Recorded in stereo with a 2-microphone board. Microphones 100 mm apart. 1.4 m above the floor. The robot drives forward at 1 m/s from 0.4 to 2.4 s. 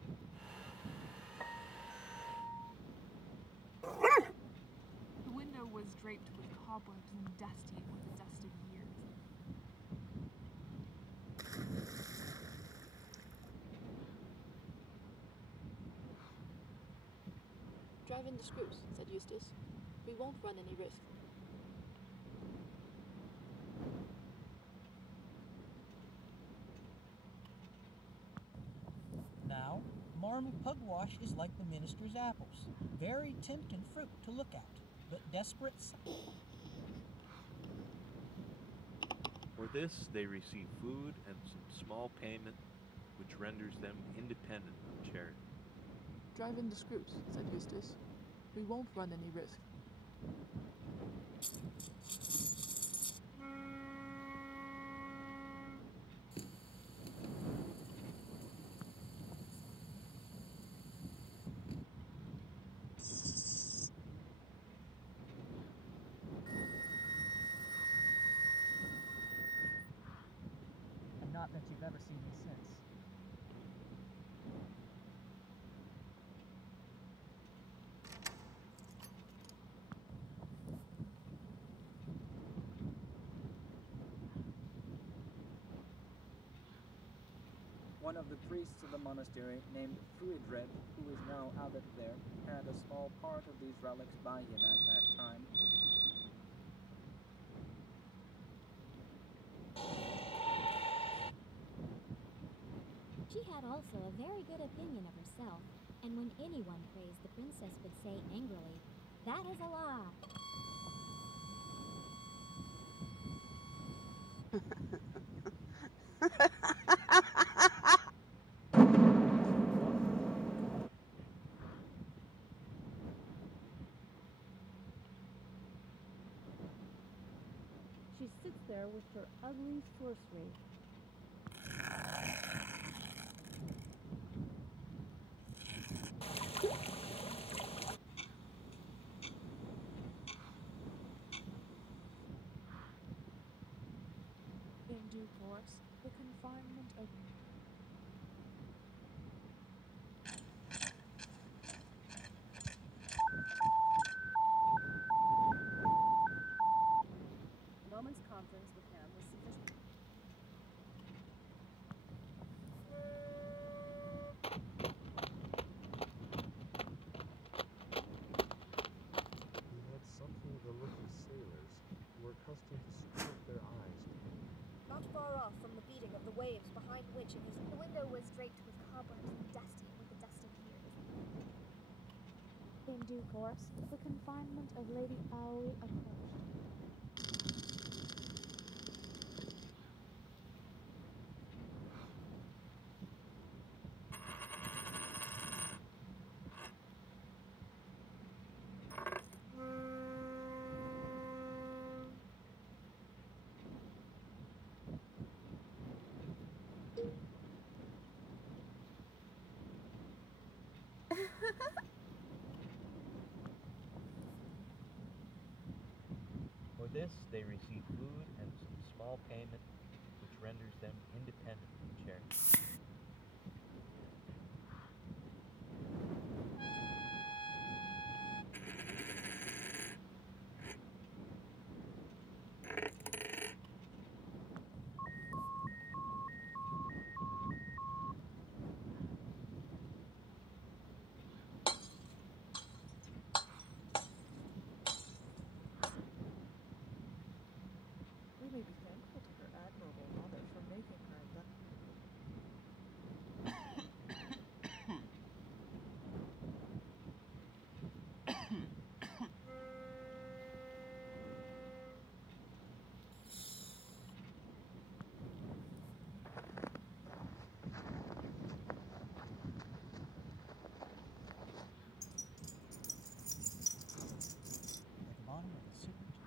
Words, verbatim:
The window was draped with cobwebs and dusty with the dust of years. Drive in the screws, said Eustace. We won't run any risk. Now, Marmee Pugwash is like the minister's apples, very tempting fruit to look at, but desperate. For this, they receive food and some small payment, which renders them independent of charity. Drive in the screws, said Eustace. We won't run any risk. Not that you've ever seen me since. One of the priests of the monastery, named Fruidred, who is now abbot there, had a small part of these relics by him at that time. She had also a very good opinion of herself, and when anyone praised, the princess would say angrily, "That is a lie." She sits there with her ugly sorcery. In due course, the confinement of Norman's conference with him was sufficient. He had something of the look of sailors who were accustomed to squint their eyes. Not far off from the beating of the waves behind which it is, the window was draped with cobwebs and dusty with the dust of years. In due course, the confinement of Lady Aoi approached. For this, they receive food and some small payment, which renders them independent of charity. We may be thankful to her admirable mother for making her that. At the bottom of the secret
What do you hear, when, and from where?
1.4 s a piano: 15° left (ahead or behind); by 2.7 s 25° left (ahead or behind)
3.8 s a dog barking: centre (ahead or behind)
5.3 s a woman speaking: 10° left (ahead or behind)
11.4 s a splash: 35° right (ahead or behind)
18.1 s a woman speaking: 80° left
29.4 s a man speaking: 75° left (ahead or behind)
36.1 s typing on a keyboard: 45° left (ahead or behind)
39.6 s a man speaking: 15° right (ahead or behind)
46.4 s a woman speaking: 40° left (ahead or behind)
51.4 s a dropped coin: 60° left (ahead or behind)
53.3 s a flute: 10° right (ahead or behind)
56.3 s a running tap: 65° left (ahead or behind)
63.0 s a rattle: 20° left (ahead or behind)
66.5 s a flute: 45° left (ahead or behind)
71.2 s a man speaking: 40° left (ahead or behind)
78.0 s keys jangling: 30° right (ahead or behind)
88.0 s a man speaking: 35° left (ahead or behind)
94.6 s a fire alarm: 25° left (ahead or behind)
99.8 s a shout: 80° left
103.3 s a woman speaking: 60° left (ahead or behind)
110.2 s a violin: 60° left (ahead or behind)
114.5 s laughter: 35° left (ahead or behind)
118.7 s a door slam: 10° left (ahead or behind)
128.1 s a woman speaking: 70° right (ahead or behind)
131.5 s tearing paper: 25° right (ahead or behind)
136.2 s a bird: 75° left (ahead or behind)
138.1 s ticking: 80° left
144.9 s a woman speaking: 55° right (ahead or behind)
150.2 s a squeak: 5° left (ahead or behind)
153.2 s an alarm: 5° right (ahead or behind)
157.8 s a woman speaking: 25° right (ahead or behind)
159.7 s a finger snap: 45° right (ahead or behind)
162.8 s a flute: 45° left (ahead or behind)
164.4 s running footsteps: 80° left; by 169.6 s 60° left (ahead or behind)
169.7 s a man speaking: 35° left (ahead or behind)
173.1 s a whoosh: 30° right (ahead or behind)
174.9 s a woman speaking: 65° left (ahead or behind)
177.7 s a woman speaking: 30° left (ahead or behind)
182.9 s a woman speaking: 35° left (ahead or behind)
187.2 s frying: 45° left (ahead or behind)
194.1 s a dropped coin: 20° left (ahead or behind)
199.5 s a flute: 35° right (ahead or behind)
204.9 s a thud: 45° left (ahead or behind)
207.0 s a cowbell: 30° left (ahead or behind)
211.1 s a giggle: 25° left (ahead or behind)
216.8 s a man speaking: 10° left (ahead or behind)
222.3 s a whoosh: 25° left (ahead or behind)
226.6 s a trumpet: 55° left (ahead or behind)
228.5 s a dropped coin: 20° left (ahead or behind)
235.0 s an alarm: 20° left (ahead or behind)
241.7 s hammering: 60° left (ahead or behind)
248.4 s a woman speaking: 40° left (ahead or behind)
253.4 s a cough: 10° right (ahead or behind)
259.4 s a flute: 5° left (ahead or behind)
263.1 s laughter: 65° left (ahead or behind)
266.2 s footsteps: 25° left (ahead or behind); by 271.7 s 40° left (ahead or behind)
272.0 s keys jangling: 40° left (ahead or behind)
275.1 s a man speaking: 70° left (ahead or behind)